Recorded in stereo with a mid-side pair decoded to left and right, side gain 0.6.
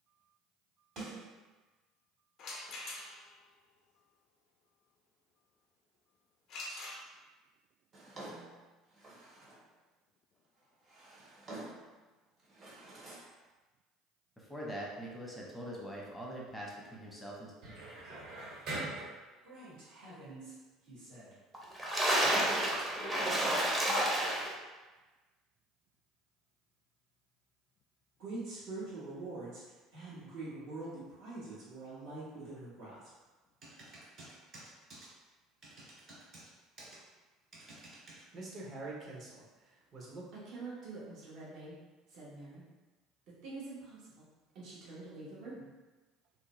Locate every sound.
1.0 s a snare drum: 50° right, 1.6 m
2.4 s a rattle: 55° left, 0.5 m
7.9 s a drawer: 35° right, 1.0 m
14.4 s a man speaking: 10° left, 0.7 m
17.6 s a cupboard door: 65° right, 1.5 m
19.4 s a man speaking: 70° right, 1.5 m
21.5 s a splash: 5° right, 0.7 m
28.2 s a woman speaking: 70° right, 1.3 m
33.6 s typing on a keyboard: 40° right, 1.8 m
38.3 s a man speaking: 40° right, 0.8 m
40.3 s a woman speaking: 60° right, 1.1 m